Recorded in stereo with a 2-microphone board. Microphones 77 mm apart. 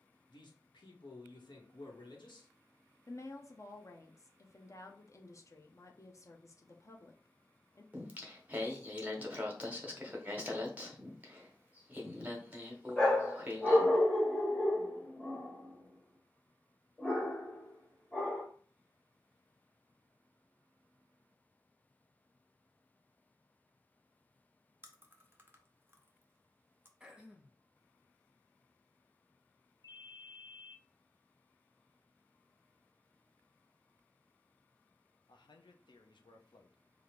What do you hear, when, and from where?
0.3 s a man speaking: 75° left (ahead or behind), 1.4 m
3.1 s a woman speaking: 40° left (ahead or behind), 0.7 m
7.9 s singing: 20° right (ahead or behind), 1.0 m
13.0 s a dog barking: 10° left (ahead or behind), 1.0 m
24.8 s chewing: 30° right (ahead or behind), 0.7 m
27.0 s throat clearing: 10° right (ahead or behind), 0.8 m
29.8 s a ringtone: 50° left (ahead or behind), 0.7 m
35.3 s a man speaking: 80° left, 0.7 m